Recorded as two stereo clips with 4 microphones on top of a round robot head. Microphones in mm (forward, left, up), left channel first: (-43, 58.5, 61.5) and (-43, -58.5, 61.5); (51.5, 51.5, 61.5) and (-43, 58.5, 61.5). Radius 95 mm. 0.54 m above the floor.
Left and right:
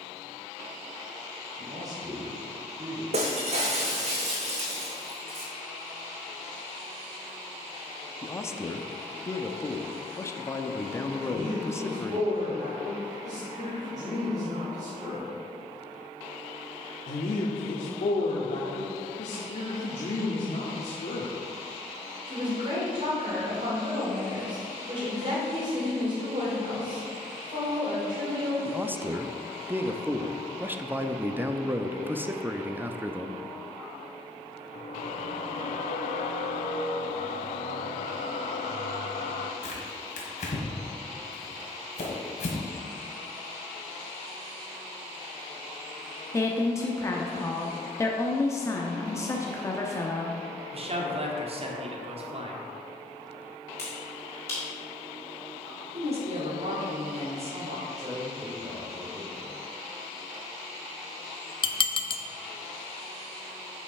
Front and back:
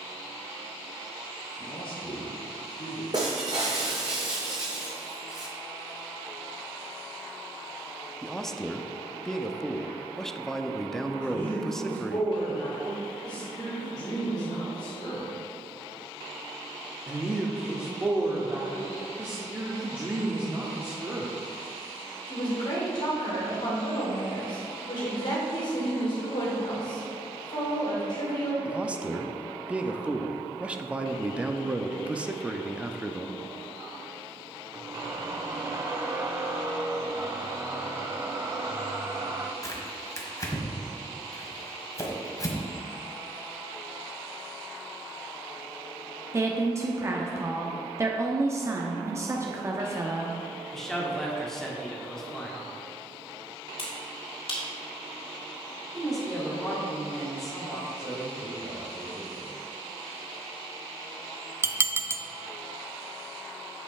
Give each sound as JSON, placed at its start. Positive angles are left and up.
{"t": 1.6, "sound": "a man speaking", "azimuth_deg": -35, "distance_m": 2.5}
{"t": 3.1, "sound": "breaking glass", "azimuth_deg": -120, "distance_m": 1.7}
{"t": 8.2, "sound": "a man speaking", "azimuth_deg": 75, "distance_m": 0.6}
{"t": 11.2, "sound": "a man speaking", "azimuth_deg": -40, "distance_m": 2.0}
{"t": 17.1, "sound": "a man speaking", "azimuth_deg": 110, "distance_m": 1.2}
{"t": 22.3, "sound": "a woman speaking", "azimuth_deg": -45, "distance_m": 3.0}
{"t": 28.6, "sound": "a man speaking", "azimuth_deg": -130, "distance_m": 0.6}
{"t": 34.7, "sound": "a squeak", "azimuth_deg": 115, "distance_m": 0.8}
{"t": 39.6, "sound": "tearing paper", "azimuth_deg": 50, "distance_m": 1.5}
{"t": 46.3, "sound": "a woman speaking", "azimuth_deg": 140, "distance_m": 0.9}
{"t": 50.7, "sound": "a man speaking", "azimuth_deg": -90, "distance_m": 1.3}
{"t": 53.8, "sound": "a finger snap", "azimuth_deg": 20, "distance_m": 3.0}
{"t": 55.9, "sound": "a woman speaking", "azimuth_deg": -90, "distance_m": 2.0}
{"t": 58.0, "sound": "a man speaking", "azimuth_deg": -145, "distance_m": 2.5}
{"t": 61.6, "sound": "dishes clattering", "azimuth_deg": 120, "distance_m": 0.7}